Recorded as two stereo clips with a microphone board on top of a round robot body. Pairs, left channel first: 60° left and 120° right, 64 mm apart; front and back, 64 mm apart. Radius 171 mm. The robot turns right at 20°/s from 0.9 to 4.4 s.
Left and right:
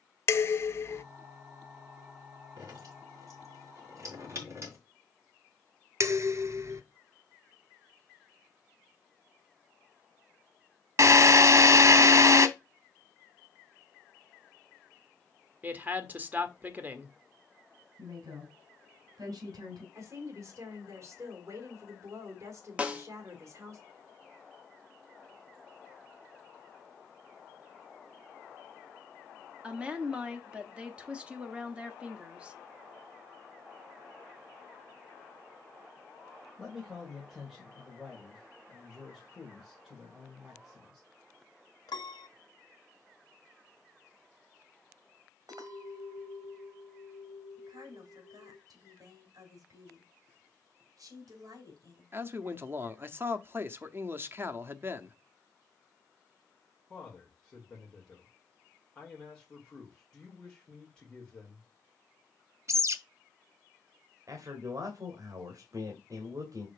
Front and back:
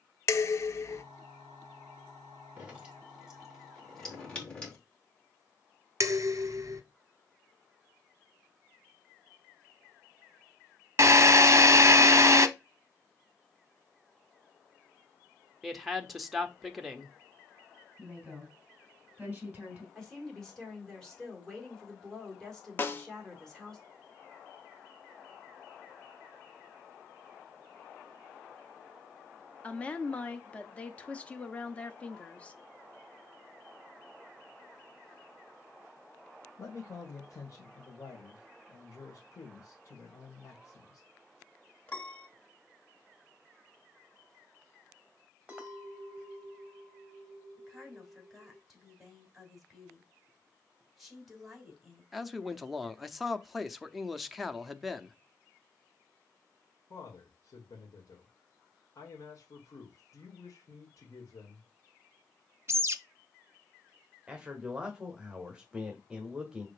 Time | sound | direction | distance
0.3 | dishes clattering | 25° left | 0.8 m
2.6 | dripping | 110° right | 3.5 m
6.0 | dishes clattering | 150° right | 1.0 m
11.0 | a drill | 145° right | 1.0 m
15.6 | a woman speaking | 95° right | 1.4 m
18.0 | a woman speaking | 110° right | 3.5 m
19.9 | a woman speaking | 80° right | 3.5 m
22.8 | a snare drum | 50° right | 1.2 m
29.6 | a woman speaking | 60° right | 1.3 m
36.6 | a man speaking | 40° right | 2.5 m
41.9 | a piano | 70° left | 0.9 m
45.5 | a clink | 105° right | 2 m
47.6 | a woman speaking | 95° right | 3.5 m
52.1 | a man speaking | 95° right | 0.9 m
56.9 | a man speaking | 20° right | 2 m
62.7 | a bird | 140° right | 1.0 m
64.3 | a man speaking | 105° right | 1.7 m